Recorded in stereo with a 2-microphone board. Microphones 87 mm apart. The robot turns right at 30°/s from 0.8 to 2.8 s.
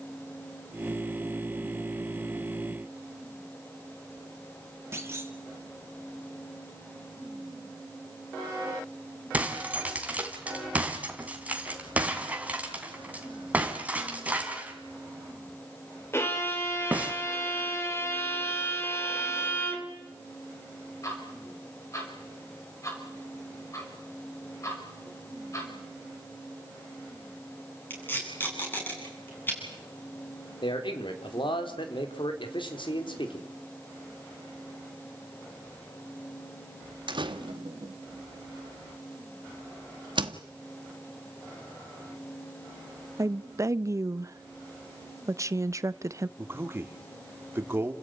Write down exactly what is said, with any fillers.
They are ignorant of laws that make for efficiency in speaking. I beg you. But she interrupted him. Mukoki, the gold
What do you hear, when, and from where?
4.9 s a clunk: 30° right (ahead or behind), 2.5 m
9.3 s breaking glass: 15° right (ahead or behind), 3.5 m
16.1 s a violin: 30° left (ahead or behind), 3.5 m
21.0 s ticking: 35° left (ahead or behind), 5.5 m
27.9 s tape being pulled: 25° left (ahead or behind), 9 m
30.6 s a man speaking: 70° left (ahead or behind), 3.5 m
37.1 s a door slam: 65° right (ahead or behind), 1.6 m
43.2 s a woman speaking: 35° right (ahead or behind), 0.8 m
46.4 s a man speaking: 25° right (ahead or behind), 2.5 m